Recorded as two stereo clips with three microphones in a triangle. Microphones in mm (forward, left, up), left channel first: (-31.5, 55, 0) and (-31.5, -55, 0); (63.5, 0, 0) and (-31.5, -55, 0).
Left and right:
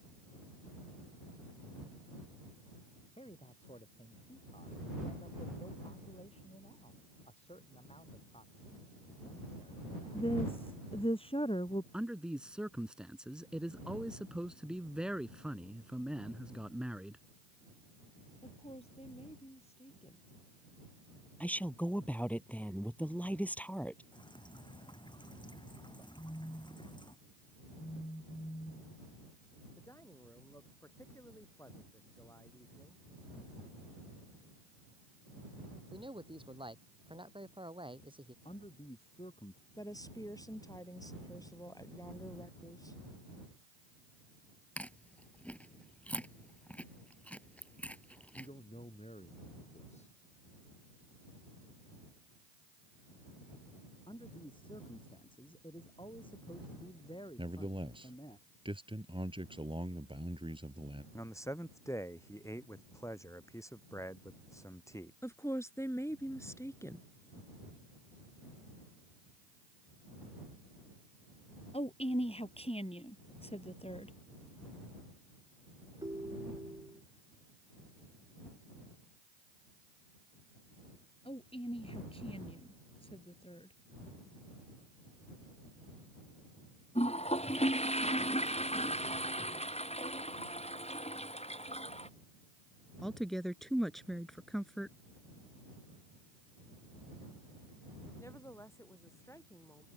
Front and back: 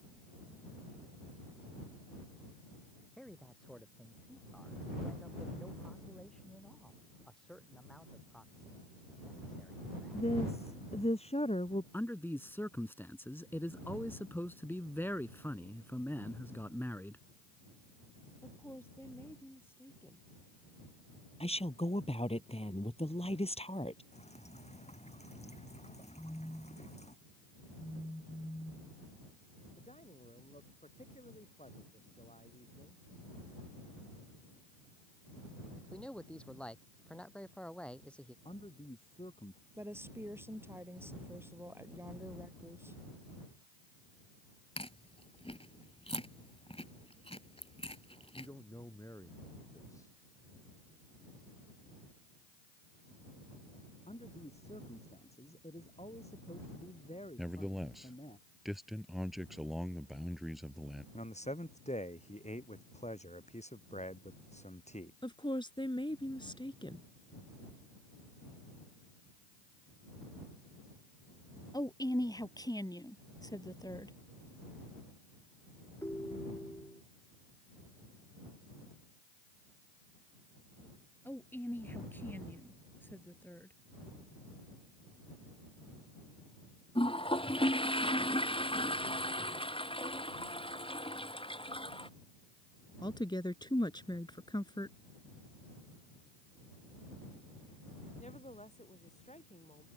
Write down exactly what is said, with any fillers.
Carry that sort of thing too far, you end up with no population at all. A certain amount of proximity is necessary. This, this shutter will... Under these circumstances, it is always supposed to be very funny if a man has got married. Of course, they may be mistaken. I shall go about it then with the lightest heart. The dining room looks particularly pleasant this July evening. We knew what these were like, for not very far away is a... Under these circumstances... Let us spear some tidings, first of all, at yonder recluse. You don't know Mary, Memphis. Under these circumstances, it is always supposed to be very... Nevertheless, distant objects along the boundaries of the land. On the seventh day, he ate with pleasure a piece of bread with some tea. Of course, they may be mistaken. Oh, Annie, how can you? Said the third. Oh, Annie, how can you? Said the third. Altogether too much married for comfort. Nevertheless, it was a striking moment.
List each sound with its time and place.
3.2 s a man speaking: 115° left
10.1 s a woman speaking: 55° left
11.9 s a man speaking: 15° right
18.4 s a woman speaking: 100° left
21.4 s a woman speaking: 15° left
24.1 s dripping: 45° left
26.2 s a phone buzzing: 95° left
29.8 s a man speaking: 25° left
35.9 s a man speaking: 50° right
38.5 s a man speaking: 65° left
39.8 s a woman speaking: 145° left
44.8 s chewing: 15° left
48.3 s a man speaking: 90° left
54.1 s a man speaking: 50° left
57.4 s a man speaking: 60° right
61.1 s a man speaking: 25° left
65.2 s a woman speaking: 35° left
71.7 s a woman speaking: 80° left
76.0 s a ringtone: 40° right
81.2 s a woman speaking: 100° left
87.0 s a toilet flushing: 70° left
93.0 s a woman speaking: 5° left
98.2 s a woman speaking: 25° left